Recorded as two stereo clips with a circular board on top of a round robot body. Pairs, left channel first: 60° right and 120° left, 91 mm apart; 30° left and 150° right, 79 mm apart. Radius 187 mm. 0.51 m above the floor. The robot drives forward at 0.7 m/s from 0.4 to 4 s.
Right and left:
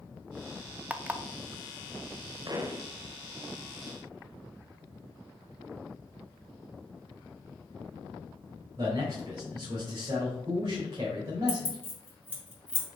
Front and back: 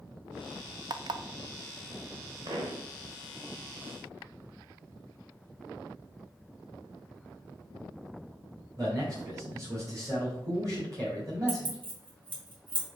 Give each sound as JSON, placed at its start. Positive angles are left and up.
{"t": 0.9, "sound": "an alarm clock", "azimuth_deg": -165, "distance_m": 0.6}
{"t": 2.5, "sound": "a pop", "azimuth_deg": 170, "distance_m": 0.7}
{"t": 8.8, "sound": "a man speaking", "azimuth_deg": 170, "distance_m": 3.0}
{"t": 11.5, "sound": "keys jangling", "azimuth_deg": -135, "distance_m": 3.5}